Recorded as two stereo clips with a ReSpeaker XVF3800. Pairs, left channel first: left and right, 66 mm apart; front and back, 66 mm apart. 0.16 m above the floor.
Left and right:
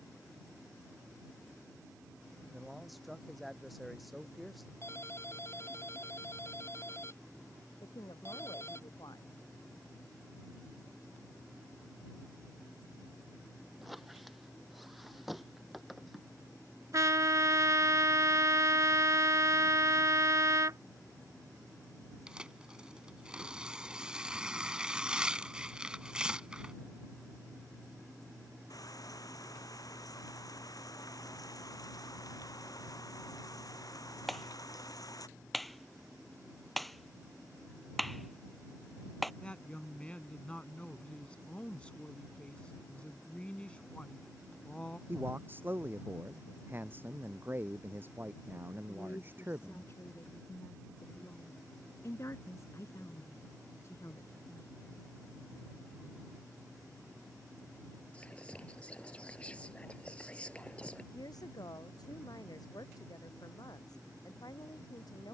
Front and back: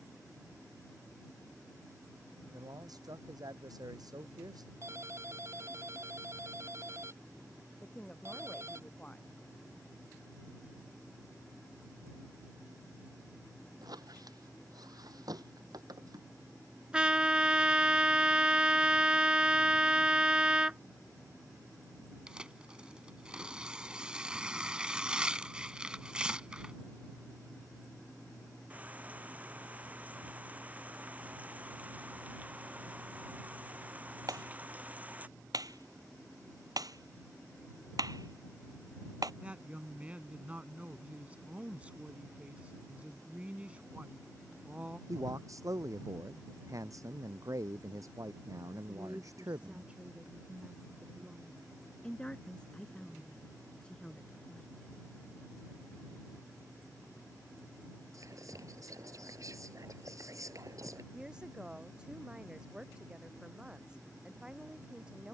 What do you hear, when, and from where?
2.5 s a man speaking: straight behind
4.8 s a ringtone: 135° left
7.8 s a woman speaking: 70° left
13.8 s a squeak: straight behind
16.9 s a trumpet: 105° right
22.3 s tearing paper: 135° right
28.7 s frying: 115° left
34.3 s a clap: straight behind
39.4 s a woman speaking: 140° left
45.1 s a man speaking: 150° right
48.9 s a woman speaking: 110° left
52.0 s a woman speaking: 70° left
58.1 s whispering: 160° left
61.1 s a woman speaking: 105° left